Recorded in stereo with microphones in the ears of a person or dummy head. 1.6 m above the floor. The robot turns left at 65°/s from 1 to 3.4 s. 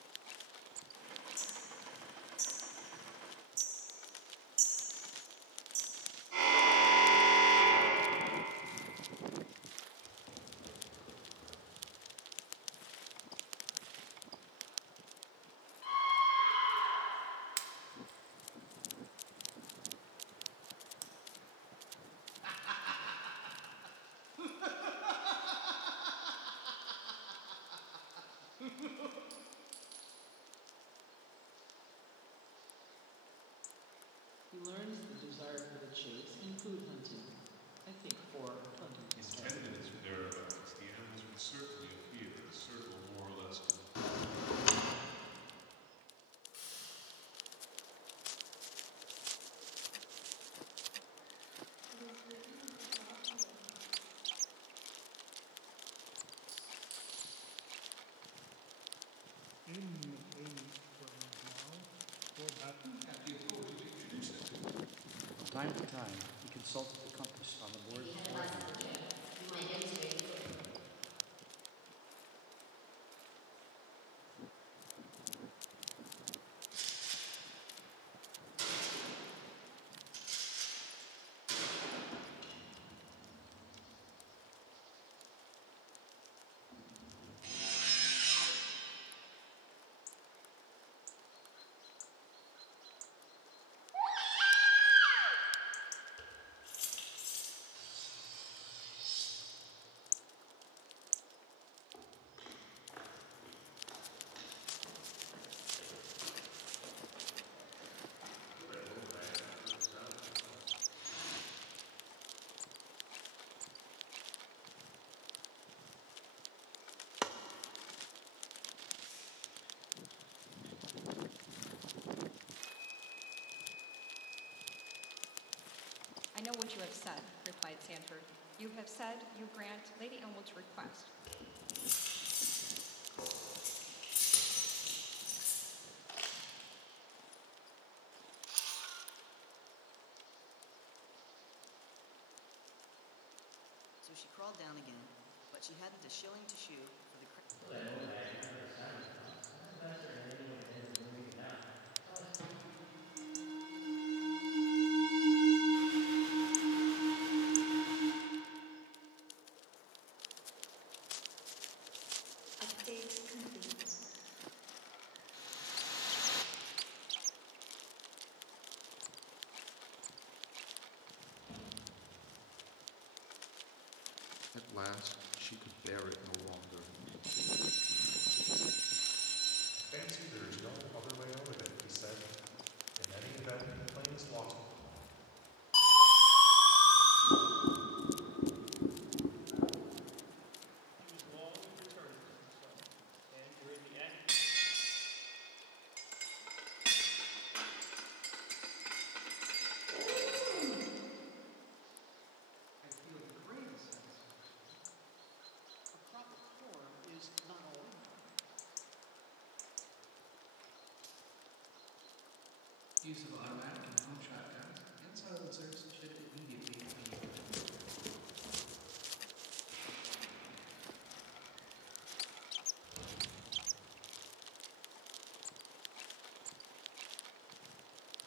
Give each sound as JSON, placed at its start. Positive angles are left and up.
{"t": 1.4, "sound": "hammering", "side_deg": 65, "distance_m": 4.0}
{"t": 6.3, "sound": "a car horn", "side_deg": -75, "distance_m": 5.5}
{"t": 10.0, "sound": "footsteps", "side_deg": 55, "distance_m": 3.0}
{"t": 15.8, "sound": "a scream", "side_deg": 50, "distance_m": 2.0}
{"t": 17.6, "sound": "a pop", "side_deg": -50, "distance_m": 0.5}
{"t": 22.4, "sound": "laughter", "side_deg": -55, "distance_m": 0.9}
{"t": 29.3, "sound": "a clink", "side_deg": -75, "distance_m": 2.5}
{"t": 34.5, "sound": "a woman speaking", "side_deg": -20, "distance_m": 1.4}
{"t": 39.2, "sound": "a man speaking", "side_deg": -55, "distance_m": 3.0}
{"t": 44.0, "sound": "a bell", "side_deg": 75, "distance_m": 0.8}
{"t": 46.5, "sound": "a hiss", "side_deg": 60, "distance_m": 2.5}
{"t": 51.9, "sound": "a woman speaking", "side_deg": -35, "distance_m": 3.0}
{"t": 56.5, "sound": "a clink", "side_deg": -30, "distance_m": 3.5}
{"t": 59.7, "sound": "a woman speaking", "side_deg": -25, "distance_m": 0.5}
{"t": 62.8, "sound": "a man speaking", "side_deg": -80, "distance_m": 3.0}
{"t": 65.4, "sound": "a man speaking", "side_deg": -10, "distance_m": 0.8}
{"t": 67.9, "sound": "a woman speaking", "side_deg": 65, "distance_m": 5.5}
{"t": 70.5, "sound": "a thud", "side_deg": -5, "distance_m": 4.0}
{"t": 76.7, "sound": "a gunshot", "side_deg": -70, "distance_m": 6.0}
{"t": 82.1, "sound": "a drawer", "side_deg": 25, "distance_m": 1.7}
{"t": 87.4, "sound": "a zipper", "side_deg": -40, "distance_m": 1.2}
{"t": 93.9, "sound": "a baby crying", "side_deg": -10, "distance_m": 0.7}
{"t": 96.2, "sound": "keys jangling", "side_deg": 45, "distance_m": 1.9}
{"t": 97.7, "sound": "cutlery clinking", "side_deg": -65, "distance_m": 5.0}
{"t": 101.9, "sound": "footsteps", "side_deg": 25, "distance_m": 4.0}
{"t": 108.5, "sound": "a man speaking", "side_deg": 20, "distance_m": 4.5}
{"t": 110.9, "sound": "dripping", "side_deg": 20, "distance_m": 1.1}
{"t": 117.2, "sound": "chopping", "side_deg": -5, "distance_m": 0.6}
{"t": 119.0, "sound": "tape being pulled", "side_deg": 50, "distance_m": 5.5}
{"t": 122.5, "sound": "a flute", "side_deg": 20, "distance_m": 1.5}
{"t": 126.3, "sound": "a woman speaking", "side_deg": 0, "distance_m": 0.9}
{"t": 131.3, "sound": "keys jangling", "side_deg": 60, "distance_m": 2.5}
{"t": 136.1, "sound": "crumpling", "side_deg": 15, "distance_m": 0.9}
{"t": 138.4, "sound": "a camera shutter", "side_deg": -85, "distance_m": 0.6}
{"t": 144.0, "sound": "a man speaking", "side_deg": 80, "distance_m": 0.6}
{"t": 147.5, "sound": "a man speaking", "side_deg": 50, "distance_m": 2.5}
{"t": 152.4, "sound": "an alarm", "side_deg": -30, "distance_m": 3.5}
{"t": 162.6, "sound": "a woman speaking", "side_deg": -10, "distance_m": 2.0}
{"t": 165.3, "sound": "a whoosh", "side_deg": 20, "distance_m": 0.6}
{"t": 171.3, "sound": "a whoosh", "side_deg": 25, "distance_m": 1.0}
{"t": 174.5, "sound": "a man speaking", "side_deg": 75, "distance_m": 0.7}
{"t": 177.2, "sound": "a bell", "side_deg": -45, "distance_m": 4.5}
{"t": 179.8, "sound": "a man speaking", "side_deg": 25, "distance_m": 3.0}
{"t": 183.6, "sound": "breathing", "side_deg": 20, "distance_m": 1.4}
{"t": 185.7, "sound": "a siren", "side_deg": 75, "distance_m": 3.5}
{"t": 187.3, "sound": "tapping", "side_deg": 55, "distance_m": 0.6}
{"t": 191.0, "sound": "a man speaking", "side_deg": -25, "distance_m": 2.0}
{"t": 194.3, "sound": "breaking glass", "side_deg": -20, "distance_m": 1.1}
{"t": 196.0, "sound": "cutlery clinking", "side_deg": -10, "distance_m": 1.1}
{"t": 199.9, "sound": "a cat meowing", "side_deg": -25, "distance_m": 5.0}
{"t": 202.8, "sound": "a man speaking", "side_deg": -70, "distance_m": 3.5}
{"t": 205.9, "sound": "a man speaking", "side_deg": -35, "distance_m": 1.4}
{"t": 211.0, "sound": "a dropped coin", "side_deg": -40, "distance_m": 1.6}
{"t": 213.0, "sound": "a man speaking", "side_deg": -65, "distance_m": 3.5}
{"t": 216.8, "sound": "footsteps", "side_deg": 5, "distance_m": 2.0}
{"t": 219.7, "sound": "an explosion", "side_deg": -45, "distance_m": 1.7}
{"t": 222.8, "sound": "a whoosh", "side_deg": -35, "distance_m": 1.7}